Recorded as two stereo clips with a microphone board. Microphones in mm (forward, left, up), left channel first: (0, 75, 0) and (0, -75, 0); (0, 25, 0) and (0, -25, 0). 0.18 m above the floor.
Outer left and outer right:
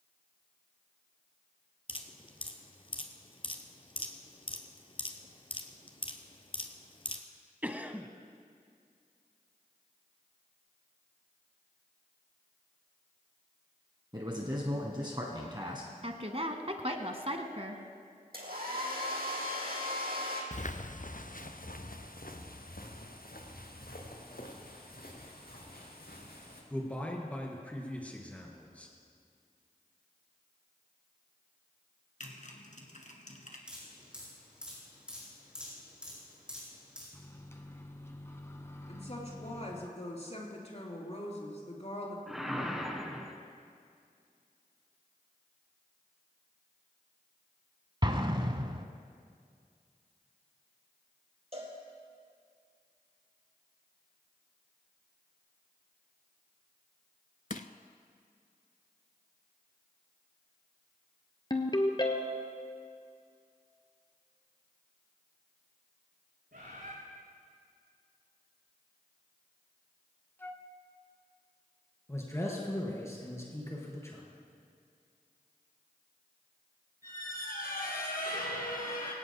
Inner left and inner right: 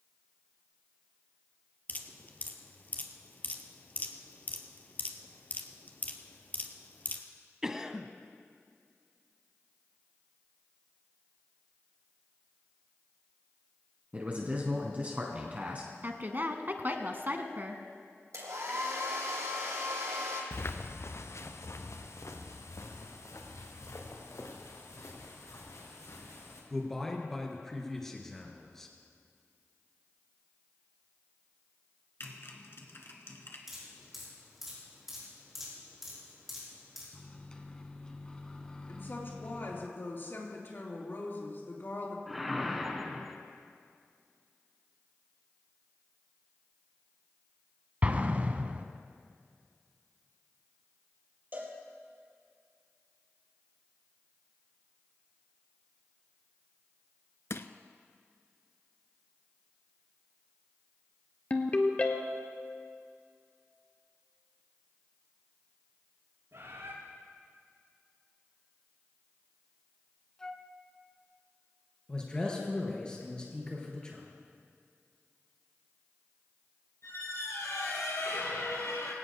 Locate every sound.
1.9 s dripping: 35° left (ahead or behind), 1.4 m
7.6 s a cough: 10° right (ahead or behind), 1.0 m
14.1 s a man speaking: 30° right (ahead or behind), 1.7 m
16.0 s a woman speaking: 40° right (ahead or behind), 1.4 m
18.3 s a hair dryer: 85° right, 3.5 m
20.5 s footsteps: 55° left (ahead or behind), 1.2 m; by 26.6 s 85° left, 5 m
26.7 s a man speaking: 10° left (ahead or behind), 3 m
32.2 s typing on a keyboard: 55° left (ahead or behind), 2 m
33.7 s dripping: 5° right (ahead or behind), 7 m
37.1 s a microwave: 20° left (ahead or behind), 1.4 m
38.9 s a woman speaking: 45° left (ahead or behind), 4 m
42.3 s a whoosh: centre (ahead or behind), 1.8 m
48.0 s an explosion: 30° right (ahead or behind), 1.0 m
51.5 s a cowbell: 40° right (ahead or behind), 3.5 m
57.5 s crushing: 60° left (ahead or behind), 0.7 m
61.5 s a ringtone: 30° left (ahead or behind), 1.4 m
66.5 s a bird: 85° right, 6 m
70.4 s a flute: 15° left (ahead or behind), 0.9 m
72.1 s a man speaking: 20° left (ahead or behind), 3 m
77.0 s a squeak: 75° left (ahead or behind), 2.5 m